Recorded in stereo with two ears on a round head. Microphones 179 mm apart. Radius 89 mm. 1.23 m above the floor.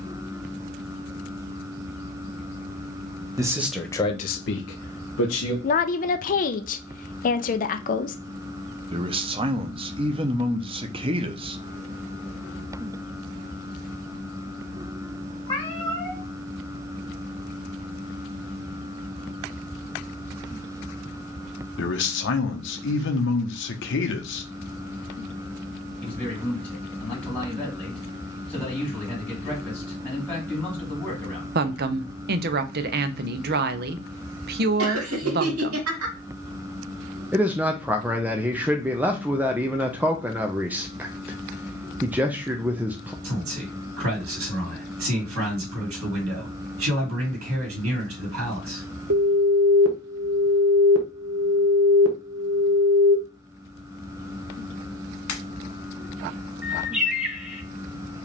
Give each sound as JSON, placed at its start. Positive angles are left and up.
{"t": 3.4, "sound": "a man speaking", "side_deg": -15, "distance_m": 1.2}
{"t": 5.6, "sound": "a woman speaking", "side_deg": 45, "distance_m": 0.6}
{"t": 8.9, "sound": "a man speaking", "side_deg": -25, "distance_m": 0.6}
{"t": 15.5, "sound": "a cat meowing", "side_deg": 25, "distance_m": 2.5}
{"t": 21.8, "sound": "a man speaking", "side_deg": 65, "distance_m": 1.0}
{"t": 26.0, "sound": "a man speaking", "side_deg": 10, "distance_m": 2.0}
{"t": 31.6, "sound": "a woman speaking", "side_deg": -55, "distance_m": 0.6}
{"t": 34.8, "sound": "laughter", "side_deg": -80, "distance_m": 1.7}
{"t": 37.3, "sound": "a man speaking", "side_deg": -10, "distance_m": 0.6}
{"t": 43.2, "sound": "a man speaking", "side_deg": -85, "distance_m": 3.0}
{"t": 49.1, "sound": "an alarm", "side_deg": -75, "distance_m": 0.9}
{"t": 55.3, "sound": "a pop", "side_deg": 80, "distance_m": 1.6}
{"t": 56.6, "sound": "a bird", "side_deg": -5, "distance_m": 1.1}